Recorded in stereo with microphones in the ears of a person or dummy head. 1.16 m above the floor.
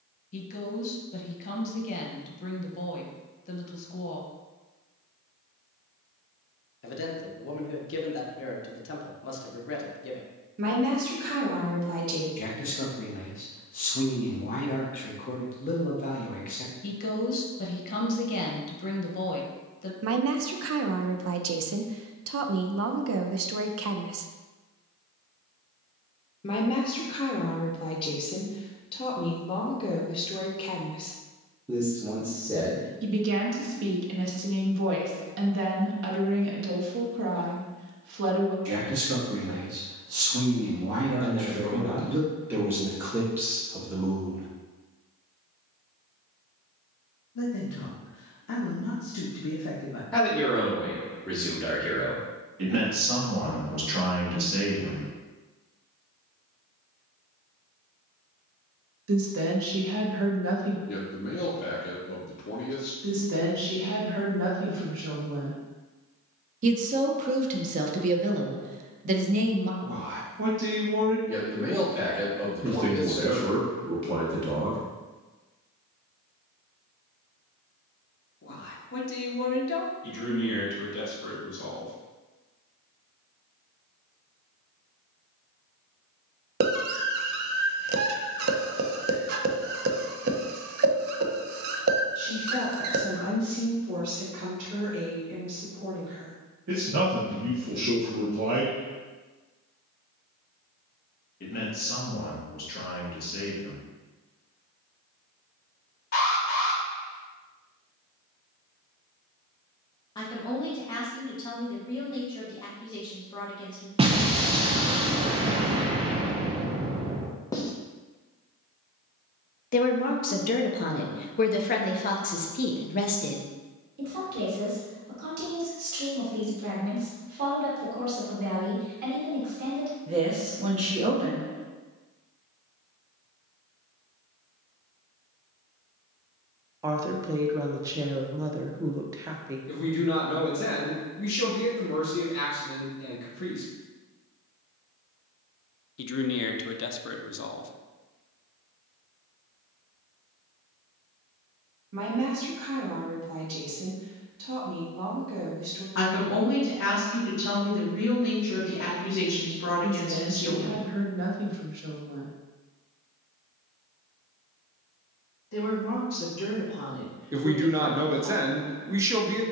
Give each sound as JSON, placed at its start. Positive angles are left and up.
{"t": 0.3, "sound": "a woman speaking", "side_deg": 40, "distance_m": 0.9}
{"t": 6.8, "sound": "a man speaking", "side_deg": 60, "distance_m": 0.8}
{"t": 10.6, "sound": "a woman speaking", "side_deg": -50, "distance_m": 1.2}
{"t": 12.4, "sound": "a man speaking", "side_deg": 40, "distance_m": 0.8}
{"t": 16.8, "sound": "a woman speaking", "side_deg": 45, "distance_m": 0.8}
{"t": 20.0, "sound": "a woman speaking", "side_deg": -75, "distance_m": 0.5}
{"t": 26.4, "sound": "a woman speaking", "side_deg": 30, "distance_m": 0.6}
{"t": 31.7, "sound": "a man speaking", "side_deg": -15, "distance_m": 0.7}
{"t": 33.0, "sound": "a woman speaking", "side_deg": -70, "distance_m": 1.1}
{"t": 38.6, "sound": "a man speaking", "side_deg": -75, "distance_m": 1.9}
{"t": 41.2, "sound": "a man speaking", "side_deg": -10, "distance_m": 0.9}
{"t": 47.4, "sound": "a man speaking", "side_deg": 90, "distance_m": 0.8}
{"t": 50.1, "sound": "a man speaking", "side_deg": 5, "distance_m": 0.7}
{"t": 52.6, "sound": "a man speaking", "side_deg": -70, "distance_m": 1.8}
{"t": 59.1, "sound": "a woman speaking", "side_deg": -70, "distance_m": 0.9}
{"t": 60.9, "sound": "a man speaking", "side_deg": 45, "distance_m": 0.7}
{"t": 63.0, "sound": "a woman speaking", "side_deg": -70, "distance_m": 1.5}
{"t": 66.6, "sound": "a woman speaking", "side_deg": -45, "distance_m": 0.7}
{"t": 69.8, "sound": "a man speaking", "side_deg": -55, "distance_m": 1.2}
{"t": 71.3, "sound": "a man speaking", "side_deg": -15, "distance_m": 1.3}
{"t": 72.6, "sound": "a man speaking", "side_deg": -30, "distance_m": 0.7}
{"t": 78.4, "sound": "a man speaking", "side_deg": 50, "distance_m": 0.9}
{"t": 80.0, "sound": "a man speaking", "side_deg": 60, "distance_m": 1.9}
{"t": 86.6, "sound": "a scream", "side_deg": -55, "distance_m": 0.7}
{"t": 92.2, "sound": "a woman speaking", "side_deg": -55, "distance_m": 1.8}
{"t": 96.7, "sound": "a man speaking", "side_deg": -60, "distance_m": 1.0}
{"t": 101.4, "sound": "a man speaking", "side_deg": 45, "distance_m": 1.1}
{"t": 106.1, "sound": "an alarm", "side_deg": 50, "distance_m": 1.6}
{"t": 110.2, "sound": "a woman speaking", "side_deg": 20, "distance_m": 1.2}
{"t": 114.0, "sound": "an explosion", "side_deg": -30, "distance_m": 0.5}
{"t": 117.5, "sound": "writing", "side_deg": 20, "distance_m": 0.6}
{"t": 119.7, "sound": "a woman speaking", "side_deg": 40, "distance_m": 0.5}
{"t": 124.0, "sound": "a woman speaking", "side_deg": -50, "distance_m": 1.6}
{"t": 130.1, "sound": "a woman speaking", "side_deg": -35, "distance_m": 1.1}
{"t": 136.8, "sound": "a woman speaking", "side_deg": -15, "distance_m": 0.6}
{"t": 139.7, "sound": "a man speaking", "side_deg": 60, "distance_m": 1.1}
{"t": 146.0, "sound": "a man speaking", "side_deg": 70, "distance_m": 0.5}
{"t": 151.9, "sound": "a woman speaking", "side_deg": -75, "distance_m": 1.7}
{"t": 155.9, "sound": "a woman speaking", "side_deg": 65, "distance_m": 1.1}
{"t": 159.8, "sound": "a woman speaking", "side_deg": -50, "distance_m": 0.9}
{"t": 165.5, "sound": "a woman speaking", "side_deg": 70, "distance_m": 1.8}
{"t": 167.3, "sound": "a man speaking", "side_deg": -15, "distance_m": 0.5}